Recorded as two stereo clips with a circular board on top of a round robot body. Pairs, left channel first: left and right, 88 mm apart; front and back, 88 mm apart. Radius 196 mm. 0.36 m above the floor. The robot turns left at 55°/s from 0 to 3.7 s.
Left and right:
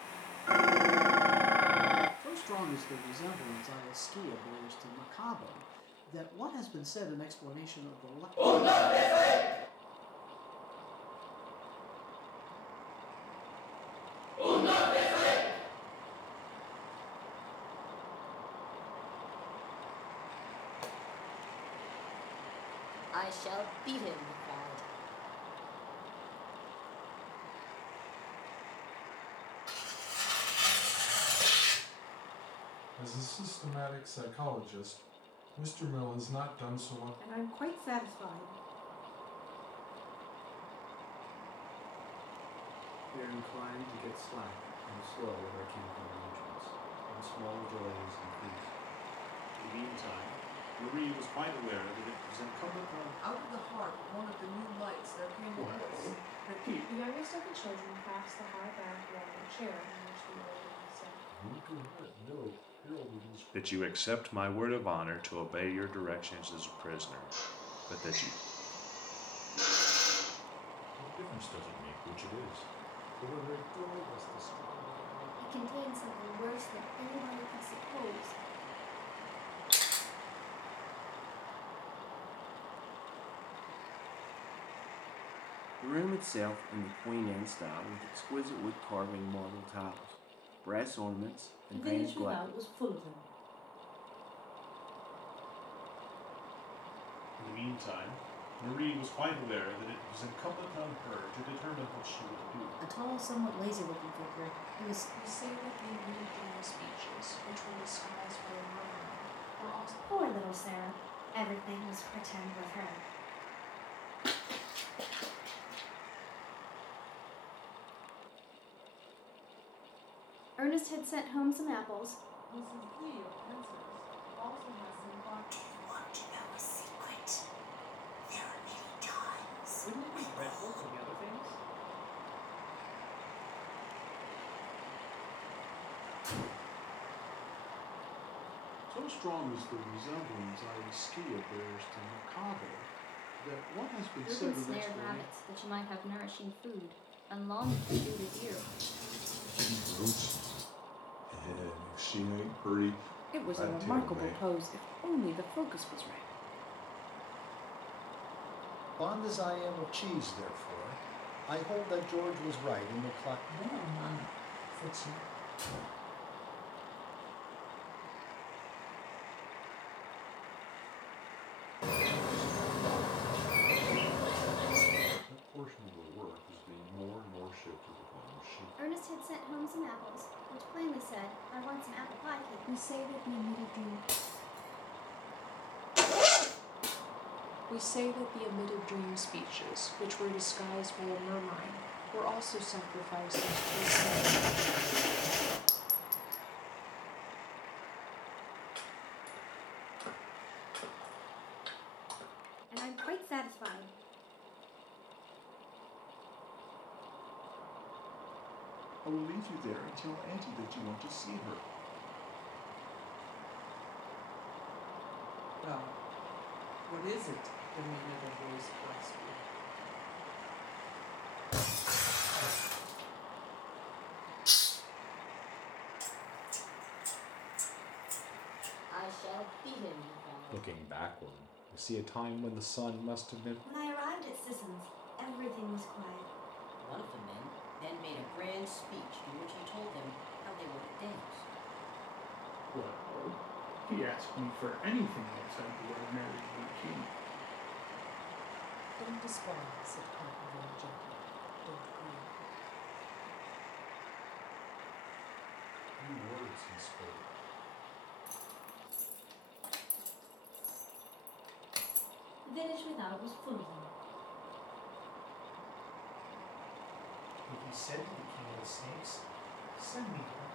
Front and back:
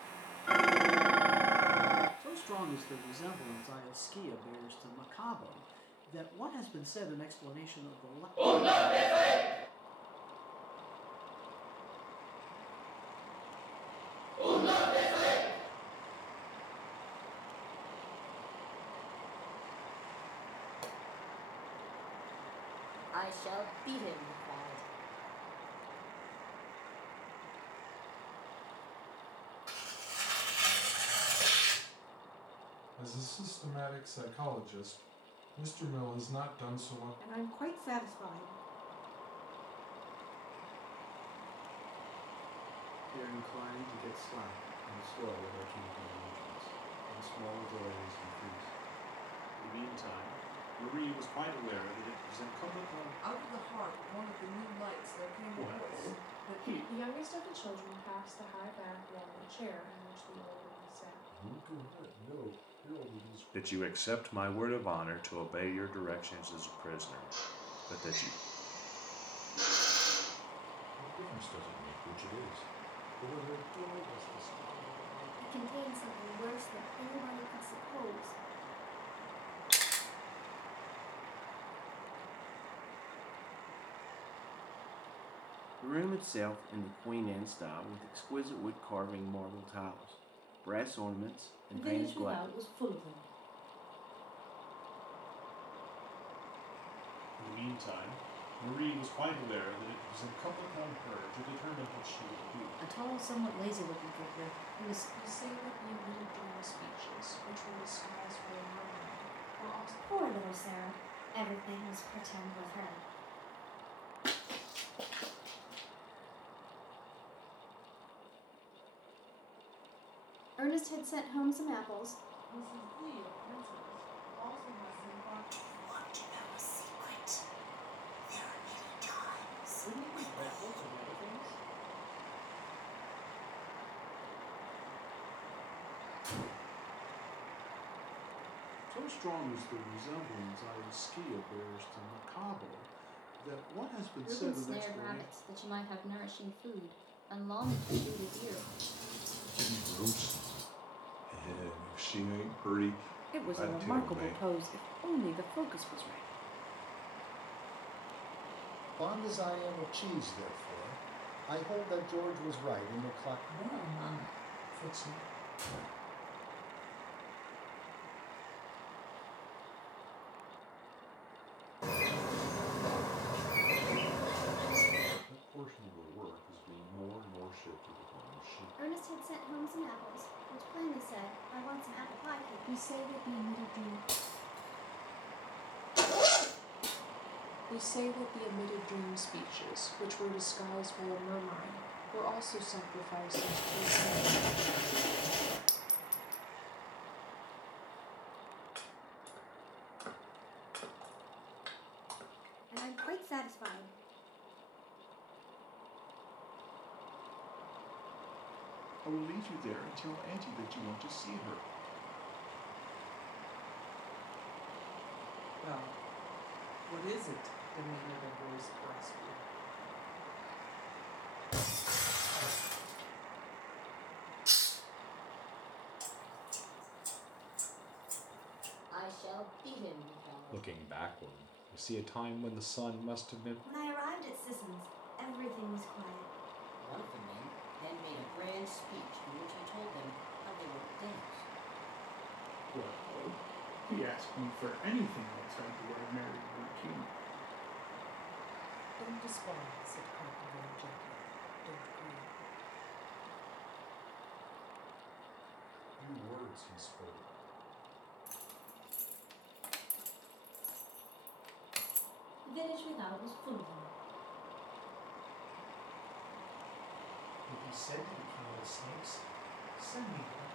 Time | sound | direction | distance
0.5 | dishes clattering | 80° right | 0.5 m
2.2 | a man speaking | 140° left | 1.1 m
8.4 | a shout | 110° left | 0.9 m
14.4 | a shout | 150° right | 2.5 m
20.8 | a pop | 165° left | 0.9 m
23.1 | a woman speaking | 175° left | 1.1 m
29.7 | tearing paper | 130° right | 2 m
33.0 | a man speaking | 140° right | 3 m
37.2 | a woman speaking | 25° left | 1.0 m
43.1 | a man speaking | 145° right | 1.9 m
49.6 | a man speaking | 30° right | 1.5 m
53.2 | a woman speaking | 170° right | 3 m
55.6 | a man speaking | 140° right | 1.9 m
56.9 | a woman speaking | 15° left | 1.9 m
61.3 | a man speaking | 170° right | 1.9 m
63.5 | a man speaking | 20° right | 0.8 m
67.3 | a drill | 150° right | 2.5 m
71.0 | a man speaking | 175° left | 1.7 m
73.7 | a woman speaking | 175° right | 2.5 m
75.4 | a woman speaking | 130° right | 1.2 m
79.7 | a camera shutter | 90° right | 1.0 m
85.8 | a man speaking | 125° right | 0.9 m
91.7 | a woman speaking | 140° right | 1.9 m
97.4 | a man speaking | 160° right | 3 m
102.8 | a woman speaking | 105° right | 1.3 m
105.2 | a woman speaking | 5° right | 2.0 m
110.0 | a woman speaking | 175° right | 1.3 m
114.2 | running footsteps | 110° right | 1.1 m
120.6 | a woman speaking | 20° left | 1.1 m
122.5 | a woman speaking | 155° right | 3 m
125.5 | whispering | 140° right | 1.6 m
129.8 | a man speaking | 165° right | 1.7 m
136.2 | a gunshot | 140° right | 2.5 m
138.9 | a man speaking | 155° right | 1.3 m
144.2 | a woman speaking | 155° right | 1.1 m
147.6 | running footsteps | 125° right | 1.8 m
149.6 | a man speaking | 105° right | 1.5 m
153.3 | a woman speaking | 135° right | 0.9 m
159.0 | a man speaking | 175° left | 1.1 m
163.5 | a woman speaking | 135° right | 2.5 m
165.6 | a gunshot | 115° right | 1.8 m
171.8 | a bird | 55° left | 0.6 m
175.3 | a man speaking | 145° right | 2.5 m
178.8 | a woman speaking | 5° right | 1.5 m
182.7 | a woman speaking | 140° left | 1.0 m
184.1 | breaking glass | 15° right | 1.4 m
186.0 | a zipper | 10° right | 0.8 m
187.7 | a woman speaking | 5° left | 1.1 m
193.3 | a bird | straight ahead | 0.7 m
195.7 | a clink | 100° left | 0.5 m
198.8 | chopping | 120° right | 0.8 m
202.7 | a woman speaking | 25° left | 1.0 m
209.1 | a man speaking | 80° right | 1.1 m
215.6 | a woman speaking | 135° right | 1.5 m
221.5 | breaking glass | 30° left | 1.4 m
224.5 | a hiss | 125° left | 0.6 m
226.0 | dripping | 150° right | 3 m
228.9 | a woman speaking | 150° right | 3 m
230.5 | a man speaking | 80° left | 0.8 m
233.7 | a woman speaking | 125° right | 2.5 m
236.8 | a man speaking | 175° right | 1.7 m
242.7 | a man speaking | 155° right | 1.5 m
249.0 | a woman speaking | 55° left | 1.0 m
256.0 | a man speaking | 160° right | 1.9 m
258.3 | keys jangling | 95° right | 0.9 m
262.4 | a woman speaking | 140° right | 3 m
267.5 | a man speaking | 155° right | 3 m